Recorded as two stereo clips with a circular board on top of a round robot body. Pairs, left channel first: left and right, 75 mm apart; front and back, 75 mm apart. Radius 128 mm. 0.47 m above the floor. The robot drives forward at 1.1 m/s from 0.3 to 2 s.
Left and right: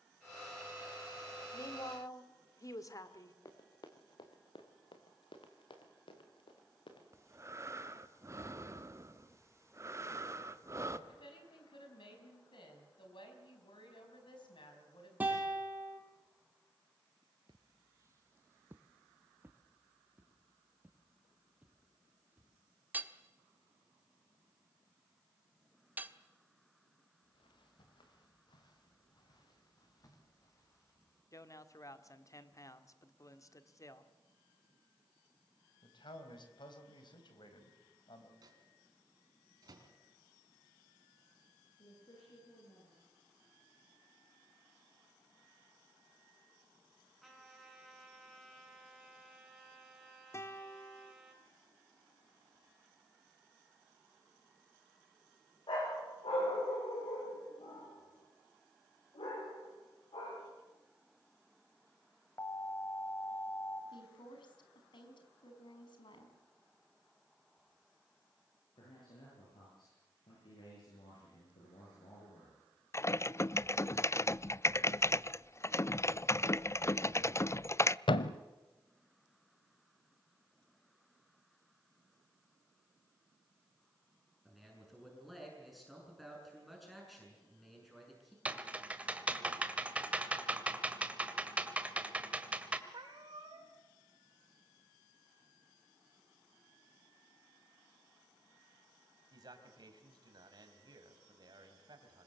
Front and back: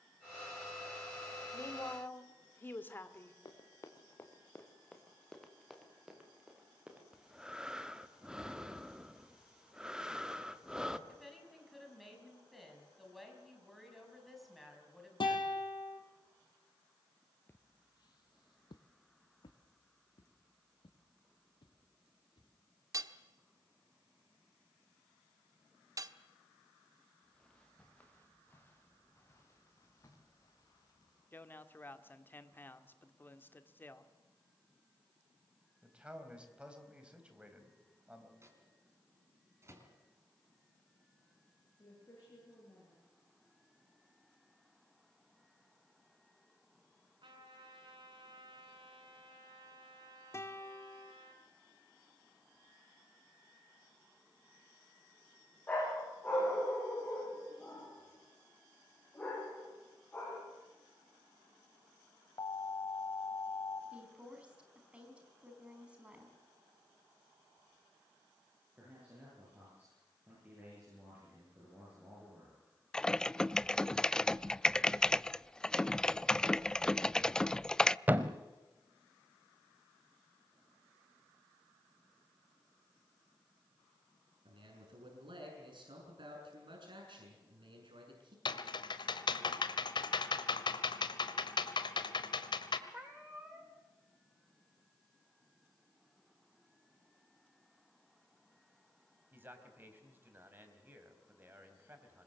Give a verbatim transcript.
Meanwhile, he was happy. If anything could have made him thin, the way he worried over this matter would have done it. Joe now threw out some ten pounds, but the balloon stood still. The town is pleasantly situated on the... In appreciable manner. He forced a faint, quivering smile. Perhaps an Equifax might be raised in Washington for the warmth of all the world. A man with a wooden leg may stump about through much action and may enjoy the heat. These occupations do not end here, for they are intrepid hunters.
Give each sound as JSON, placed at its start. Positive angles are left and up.
{"t": 1.5, "sound": "a woman speaking", "azimuth_deg": 45, "distance_m": 2.5}
{"t": 3.5, "sound": "running footsteps", "azimuth_deg": 45, "distance_m": 2.5}
{"t": 7.1, "sound": "breathing", "azimuth_deg": -105, "distance_m": 1.6}
{"t": 11.1, "sound": "a woman speaking", "azimuth_deg": 90, "distance_m": 5.0}
{"t": 15.2, "sound": "a guitar", "azimuth_deg": -20, "distance_m": 3.5}
{"t": 17.5, "sound": "footsteps", "azimuth_deg": -65, "distance_m": 0.5}
{"t": 22.9, "sound": "hammering", "azimuth_deg": -150, "distance_m": 1.5}
{"t": 27.2, "sound": "footsteps", "azimuth_deg": 85, "distance_m": 4.5}
{"t": 31.3, "sound": "a man speaking", "azimuth_deg": 60, "distance_m": 1.8}
{"t": 35.8, "sound": "a man speaking", "azimuth_deg": 105, "distance_m": 4.5}
{"t": 38.4, "sound": "a microwave", "azimuth_deg": -125, "distance_m": 4.5}
{"t": 41.8, "sound": "a woman speaking", "azimuth_deg": 55, "distance_m": 8.5}
{"t": 47.2, "sound": "a trumpet", "azimuth_deg": -175, "distance_m": 5.5}
{"t": 50.3, "sound": "a guitar", "azimuth_deg": 45, "distance_m": 1.8}
{"t": 55.7, "sound": "a dog barking", "azimuth_deg": 70, "distance_m": 9.5}
{"t": 62.4, "sound": "an alarm", "azimuth_deg": 35, "distance_m": 2.0}
{"t": 63.9, "sound": "a woman speaking", "azimuth_deg": 105, "distance_m": 5.0}
{"t": 68.8, "sound": "a man speaking", "azimuth_deg": 110, "distance_m": 10.0}
{"t": 72.9, "sound": "typing on a keyboard", "azimuth_deg": 75, "distance_m": 0.6}
{"t": 78.1, "sound": "a thud", "azimuth_deg": 110, "distance_m": 0.7}
{"t": 84.5, "sound": "a man speaking", "azimuth_deg": 180, "distance_m": 7.0}
{"t": 88.5, "sound": "typing on a keyboard", "azimuth_deg": -15, "distance_m": 1.5}
{"t": 92.9, "sound": "a cat meowing", "azimuth_deg": -110, "distance_m": 6.0}
{"t": 99.3, "sound": "a man speaking", "azimuth_deg": -115, "distance_m": 4.0}